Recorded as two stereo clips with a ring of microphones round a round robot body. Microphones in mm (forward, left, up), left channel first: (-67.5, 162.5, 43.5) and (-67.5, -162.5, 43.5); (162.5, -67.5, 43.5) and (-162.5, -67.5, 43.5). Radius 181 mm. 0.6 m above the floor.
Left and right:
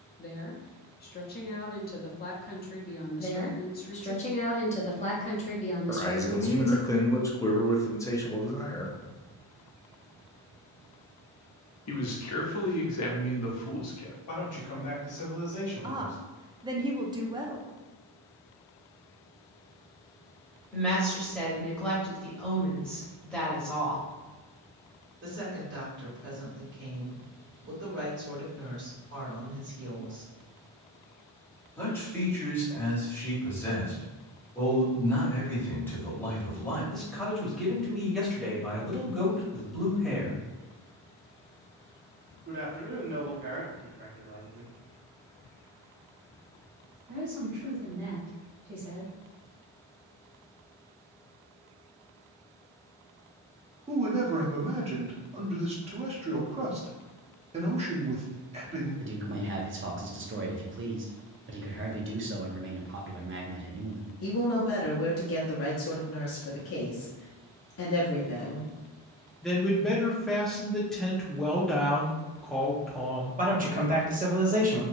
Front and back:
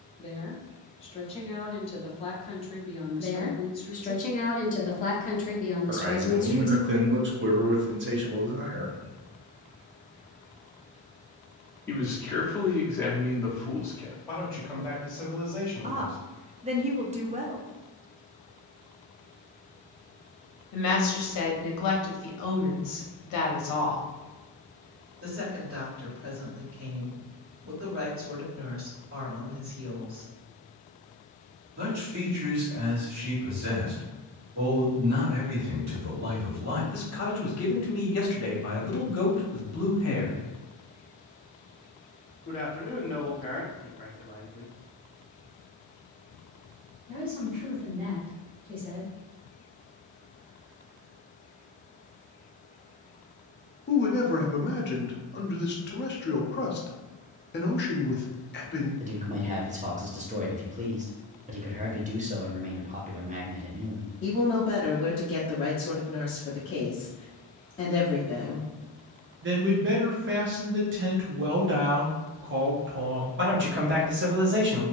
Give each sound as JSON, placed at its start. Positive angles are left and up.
{"t": 0.2, "sound": "a woman speaking", "azimuth_deg": 60, "distance_m": 0.8}
{"t": 3.2, "sound": "a woman speaking", "azimuth_deg": 40, "distance_m": 0.7}
{"t": 5.9, "sound": "a man speaking", "azimuth_deg": 165, "distance_m": 0.7}
{"t": 11.9, "sound": "a man speaking", "azimuth_deg": 80, "distance_m": 0.9}
{"t": 14.3, "sound": "a man speaking", "azimuth_deg": 70, "distance_m": 1.3}
{"t": 15.8, "sound": "a woman speaking", "azimuth_deg": -150, "distance_m": 0.6}
{"t": 20.7, "sound": "a woman speaking", "azimuth_deg": 5, "distance_m": 0.9}
{"t": 25.2, "sound": "a woman speaking", "azimuth_deg": -140, "distance_m": 1.9}
{"t": 31.8, "sound": "a man speaking", "azimuth_deg": 170, "distance_m": 1.7}
{"t": 36.9, "sound": "a man speaking", "azimuth_deg": 0, "distance_m": 1.0}
{"t": 42.5, "sound": "a man speaking", "azimuth_deg": -50, "distance_m": 0.9}
{"t": 47.1, "sound": "a woman speaking", "azimuth_deg": -115, "distance_m": 1.7}
{"t": 53.9, "sound": "a man speaking", "azimuth_deg": -30, "distance_m": 0.7}
{"t": 59.0, "sound": "a man speaking", "azimuth_deg": -120, "distance_m": 0.8}
{"t": 64.2, "sound": "a woman speaking", "azimuth_deg": 70, "distance_m": 0.7}
{"t": 69.4, "sound": "a man speaking", "azimuth_deg": 175, "distance_m": 0.7}
{"t": 73.4, "sound": "a man speaking", "azimuth_deg": -145, "distance_m": 1.1}